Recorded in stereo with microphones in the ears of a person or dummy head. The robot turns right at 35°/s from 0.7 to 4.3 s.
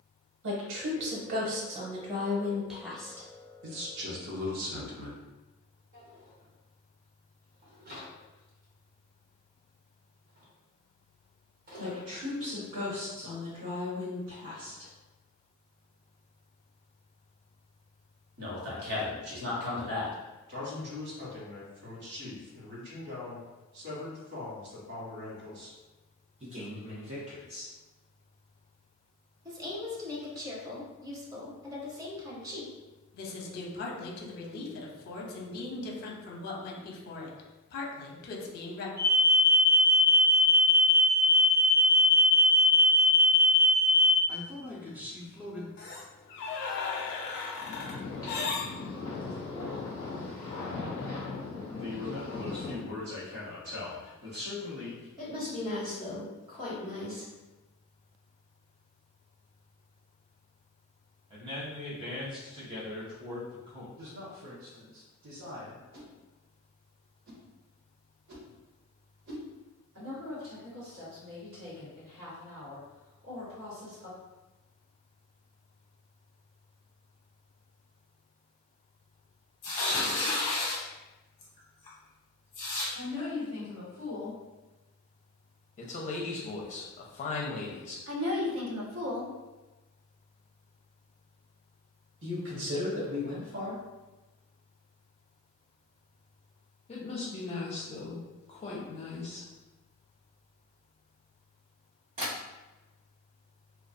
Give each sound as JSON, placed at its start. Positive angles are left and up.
{"t": 0.4, "sound": "a woman speaking", "azimuth_deg": -70, "distance_m": 0.6}
{"t": 3.6, "sound": "a man speaking", "side_deg": -60, "distance_m": 0.6}
{"t": 5.9, "sound": "a drawer", "side_deg": -40, "distance_m": 0.8}
{"t": 11.8, "sound": "a woman speaking", "side_deg": -75, "distance_m": 1.3}
{"t": 18.4, "sound": "a man speaking", "side_deg": -55, "distance_m": 1.2}
{"t": 20.5, "sound": "a man speaking", "side_deg": -50, "distance_m": 1.2}
{"t": 26.4, "sound": "a man speaking", "side_deg": -35, "distance_m": 0.9}
{"t": 29.4, "sound": "a woman speaking", "side_deg": -20, "distance_m": 0.6}
{"t": 33.1, "sound": "a woman speaking", "side_deg": 55, "distance_m": 0.6}
{"t": 39.0, "sound": "an alarm", "side_deg": -55, "distance_m": 1.8}
{"t": 44.3, "sound": "a man speaking", "side_deg": -5, "distance_m": 0.5}
{"t": 45.8, "sound": "a squeak", "side_deg": 55, "distance_m": 0.6}
{"t": 47.6, "sound": "snoring", "side_deg": 20, "distance_m": 0.9}
{"t": 51.7, "sound": "a man speaking", "side_deg": -75, "distance_m": 1.0}
{"t": 55.2, "sound": "a woman speaking", "side_deg": -20, "distance_m": 1.1}
{"t": 61.3, "sound": "a man speaking", "side_deg": -25, "distance_m": 0.7}
{"t": 64.0, "sound": "a man speaking", "side_deg": -70, "distance_m": 0.7}
{"t": 65.9, "sound": "a whoosh", "side_deg": -50, "distance_m": 0.8}
{"t": 70.0, "sound": "a woman speaking", "side_deg": -65, "distance_m": 1.5}
{"t": 79.6, "sound": "tearing paper", "side_deg": 35, "distance_m": 0.7}
{"t": 83.0, "sound": "a woman speaking", "side_deg": -55, "distance_m": 1.5}
{"t": 85.8, "sound": "a man speaking", "side_deg": 35, "distance_m": 0.6}
{"t": 88.1, "sound": "a woman speaking", "side_deg": -70, "distance_m": 0.7}
{"t": 92.2, "sound": "a man speaking", "side_deg": -75, "distance_m": 1.3}
{"t": 96.9, "sound": "a woman speaking", "side_deg": 30, "distance_m": 0.6}
{"t": 102.2, "sound": "tapping", "side_deg": -45, "distance_m": 1.0}